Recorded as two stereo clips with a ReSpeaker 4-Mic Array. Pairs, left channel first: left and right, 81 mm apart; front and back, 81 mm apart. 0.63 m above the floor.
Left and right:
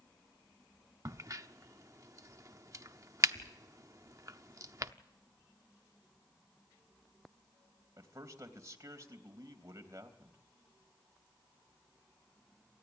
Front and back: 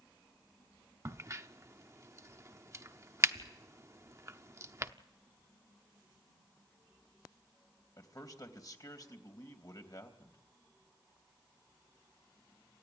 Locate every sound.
1.1 s a crack: 135° right, 0.8 m
8.0 s a man speaking: 40° right, 3 m